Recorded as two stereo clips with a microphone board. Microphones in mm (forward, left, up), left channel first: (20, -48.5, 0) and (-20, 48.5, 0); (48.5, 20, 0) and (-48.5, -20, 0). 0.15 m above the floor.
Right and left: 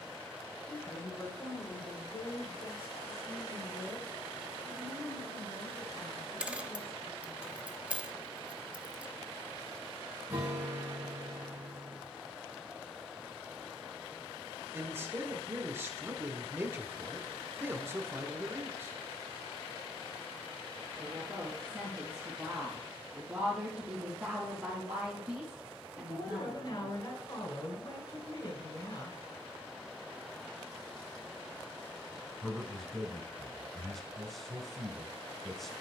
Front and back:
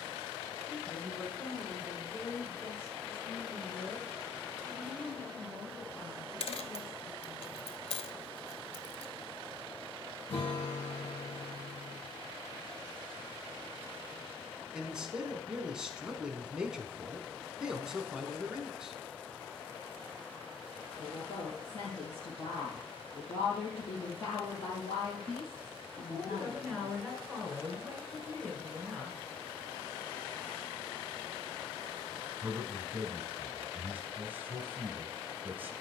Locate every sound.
0.7 s a woman speaking: 110° right, 1.2 m; by 7.4 s 40° right, 8 m
6.4 s a dropped coin: 35° left, 0.6 m
10.3 s a guitar: 60° left, 3 m
14.7 s a man speaking: 130° left, 1.2 m
21.0 s a woman speaking: 40° left, 3 m
25.9 s a woman speaking: 60° right, 2 m
32.4 s a man speaking: 150° right, 1.1 m